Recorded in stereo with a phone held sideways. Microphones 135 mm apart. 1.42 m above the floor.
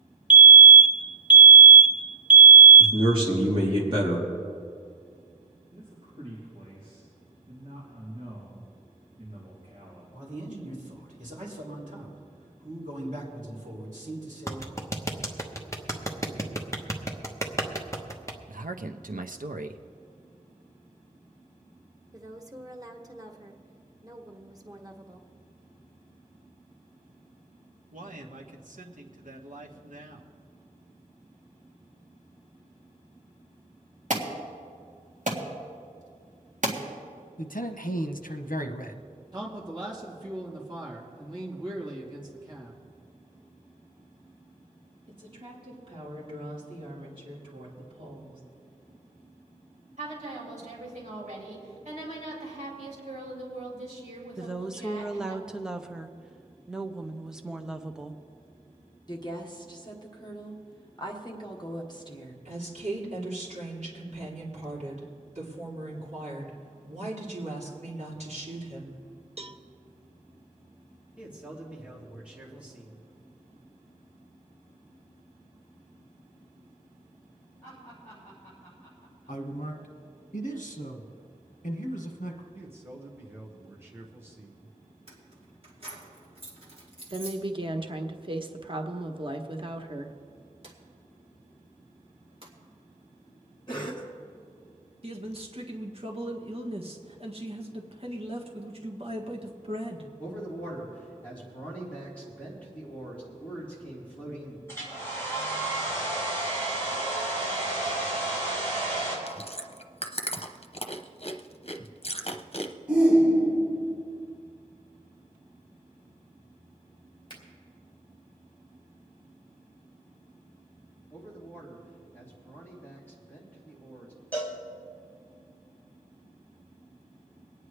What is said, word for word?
With nursing, you may get better. It's a pretty place, not unknown in the locality. While the engineer thought, his eyes fell on Tom, who, going backwards and forwards, seemed to say, "Hearken to my story." For those who were allowed to love her, no woman was more lovable. Why am I consenting to that life now? Lieutenant Haynes turned very red. Tom put the last of the fuel in the fire and leaned wearily against the cab. Its attractive power draws the armature toward the poles. Haven't I almost everything already? And am I not the happiest girl in the world this year? With to those who were allowed to love her, no woman was more lovable. "De Guest," said the colonel, "I think I'll go upstairs." As Kate and her strange companion parted, the former inquired, "Why did you ask me not to shoot him?" He had seldom beheld a more cheerful scene. I remarked, "It is so, and here is a fact." He had seldom beheld a more cheerful scene. Then they began trying to face the problem of life without her. She has been stricken with trouble and illness, and she hasn't a penny left with which to buy a bite of bread. Over the water, as brawny backs bent to the oars, words came floating. Over the water, as brawny backs bent to the oars.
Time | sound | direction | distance
0.3 | a fire alarm | 10° right (ahead or behind) | 0.8 m
2.8 | a man speaking | 35° right (ahead or behind) | 3 m
5.7 | a man speaking | 35° right (ahead or behind) | 3 m
10.1 | a man speaking | 60° right (ahead or behind) | 3.5 m
14.5 | a clap | 20° left (ahead or behind) | 0.9 m
18.5 | a man speaking | 75° right (ahead or behind) | 0.7 m
22.1 | a woman speaking | 25° right (ahead or behind) | 1.0 m
27.9 | a man speaking | 70° right (ahead or behind) | 1.3 m
34.1 | an alarm | 60° right (ahead or behind) | 1.7 m
37.4 | a man speaking | 80° left | 0.8 m
39.3 | a man speaking | 30° right (ahead or behind) | 2.5 m
45.1 | a woman speaking | 40° right (ahead or behind) | 3.5 m
50.0 | a woman speaking | 55° right (ahead or behind) | 4.5 m
54.4 | a woman speaking | 5° right (ahead or behind) | 0.7 m
59.1 | a woman speaking | 30° left (ahead or behind) | 1.5 m
62.5 | a woman speaking | 55° right (ahead or behind) | 3 m
69.4 | a cowbell | 45° right (ahead or behind) | 0.7 m
71.2 | a man speaking | 10° right (ahead or behind) | 3 m
77.6 | laughter | 20° left (ahead or behind) | 5.5 m
79.3 | a man speaking | 60° left (ahead or behind) | 1.6 m
82.5 | a man speaking | 15° right (ahead or behind) | 1.4 m
85.1 | keys jangling | 45° right (ahead or behind) | 2 m
87.1 | a woman speaking | 40° right (ahead or behind) | 1.0 m
90.6 | a drawer | 40° right (ahead or behind) | 2 m
93.7 | a cough | 30° left (ahead or behind) | 1.3 m
95.0 | a man speaking | 45° right (ahead or behind) | 1.6 m
100.2 | a man speaking | 10° left (ahead or behind) | 4 m
104.7 | a hair dryer | 15° left (ahead or behind) | 5 m
109.3 | chewing | 45° left (ahead or behind) | 0.7 m
112.9 | a shout | 10° right (ahead or behind) | 3 m
117.3 | a finger snap | 35° left (ahead or behind) | 2.5 m
121.1 | a man speaking | 15° left (ahead or behind) | 3 m
124.3 | a cowbell | 10° left (ahead or behind) | 2 m